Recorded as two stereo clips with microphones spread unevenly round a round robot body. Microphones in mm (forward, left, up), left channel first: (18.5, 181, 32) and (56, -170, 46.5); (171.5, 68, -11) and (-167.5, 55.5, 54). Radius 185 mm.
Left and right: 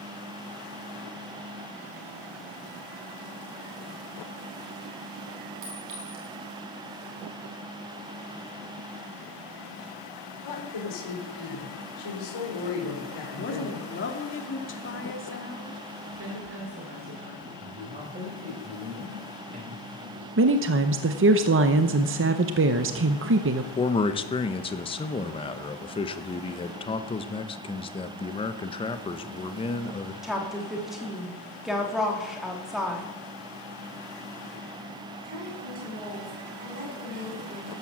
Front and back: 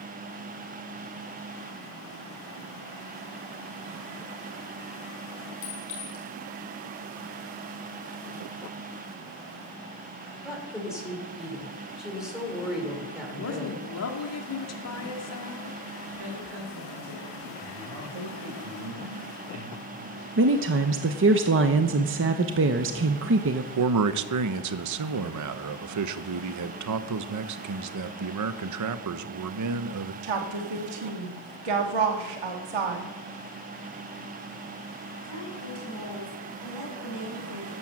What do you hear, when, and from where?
5.6 s a clink: 45° right, 4.5 m
10.4 s a woman speaking: 90° left, 3.5 m
13.3 s a woman speaking: 40° left, 2.5 m
16.1 s a woman speaking: 140° right, 3 m
17.6 s a man speaking: 155° right, 5 m
20.4 s a woman speaking: 125° right, 0.7 m
23.8 s a man speaking: 160° left, 0.9 m
30.2 s a woman speaking: 175° right, 2.5 m
35.2 s a woman speaking: 150° right, 8 m